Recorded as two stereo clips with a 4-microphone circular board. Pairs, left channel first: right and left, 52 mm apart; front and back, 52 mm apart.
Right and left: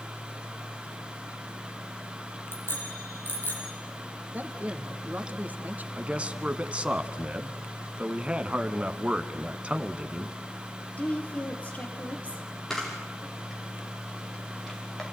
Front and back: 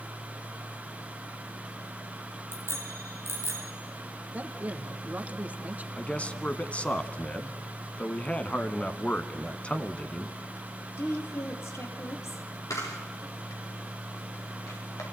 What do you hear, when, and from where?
2.5 s a bicycle bell: 45° right, 4 m; by 3.7 s 35° right, 4.5 m
4.3 s a man speaking: 130° left, 1.7 m
6.0 s a man speaking: 45° left, 1.3 m
11.0 s a woman speaking: 30° right, 4 m
12.7 s a camera shutter: 5° right, 7 m